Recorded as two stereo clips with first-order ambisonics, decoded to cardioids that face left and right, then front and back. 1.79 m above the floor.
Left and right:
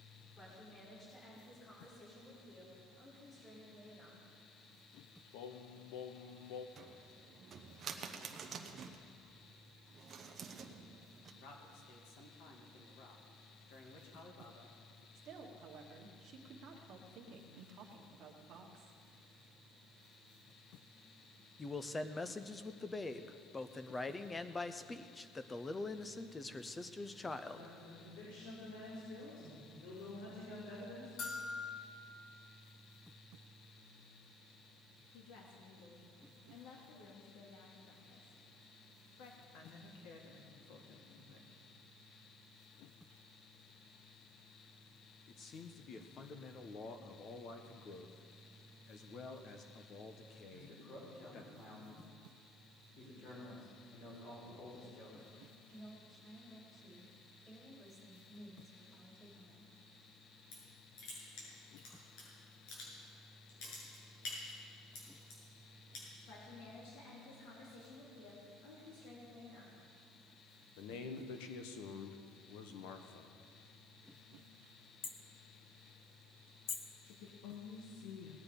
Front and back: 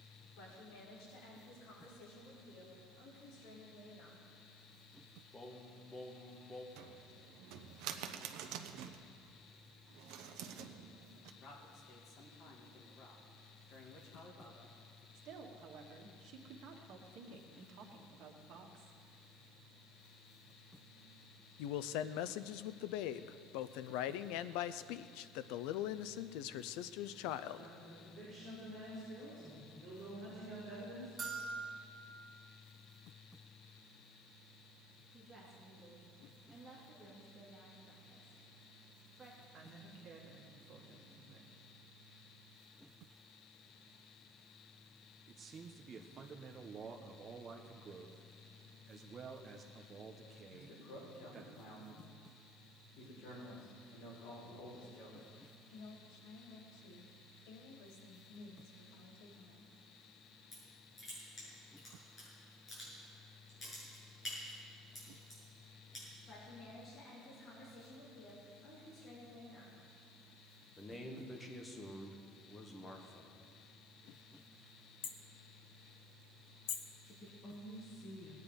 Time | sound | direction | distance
0.4 | a woman speaking | 20° left | 6.5 m
5.3 | singing | 80° left | 0.9 m
6.8 | a cupboard door | 150° right | 0.8 m
11.4 | a man speaking | 55° left | 2 m
15.2 | a woman speaking | 140° right | 1.5 m
21.6 | a man speaking | 10° left | 0.5 m
27.5 | a woman speaking | 115° left | 6 m
31.2 | a bell | 115° left | 2.5 m
35.1 | a woman speaking | 100° left | 2 m
39.5 | a man speaking | 120° left | 2.5 m
45.3 | a man speaking | 125° left | 0.8 m
50.5 | a man speaking | 45° left | 5.5 m
55.7 | a woman speaking | 5° right | 3 m
60.5 | crushing | 70° left | 6.5 m
66.3 | a woman speaking | 70° left | 3.5 m
70.8 | a man speaking | 80° left | 1.3 m
75.0 | hammering | 35° left | 0.8 m
77.0 | a woman speaking | 70° left | 1.7 m